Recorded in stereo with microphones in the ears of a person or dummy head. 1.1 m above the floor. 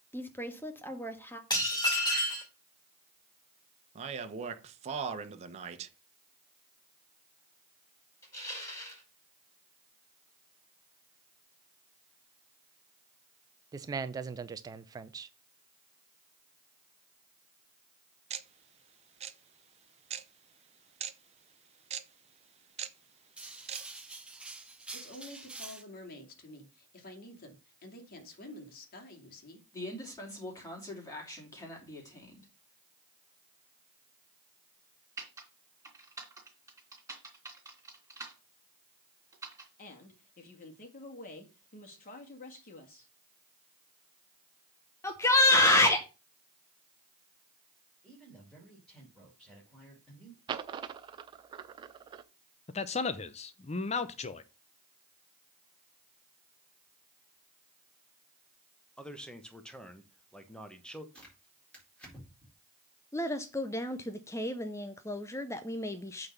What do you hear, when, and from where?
0.1 s a woman speaking: 10° left (ahead or behind), 1.3 m
1.5 s dishes clattering: 15° left (ahead or behind), 2.5 m
4.0 s a man speaking: 35° right (ahead or behind), 1.2 m
8.2 s crushing: 15° left (ahead or behind), 5.5 m
13.7 s a man speaking: 20° right (ahead or behind), 0.6 m
18.3 s ticking: 30° right (ahead or behind), 0.7 m
23.4 s cutlery clinking: 5° right (ahead or behind), 1.0 m
24.9 s a woman speaking: 45° left (ahead or behind), 2.5 m
29.7 s a man speaking: 15° left (ahead or behind), 3 m
35.2 s typing on a keyboard: 15° right (ahead or behind), 3 m
39.8 s a woman speaking: 40° left (ahead or behind), 2 m
45.0 s a shout: 10° left (ahead or behind), 0.8 m
48.0 s a man speaking: 5° left (ahead or behind), 3.5 m
50.5 s a dropped coin: 25° right (ahead or behind), 0.6 m
52.7 s a man speaking: 30° left (ahead or behind), 0.6 m
59.0 s a man speaking: centre (ahead or behind), 1.2 m
61.1 s tearing paper: 10° left (ahead or behind), 4 m
63.1 s a woman speaking: 15° left (ahead or behind), 0.6 m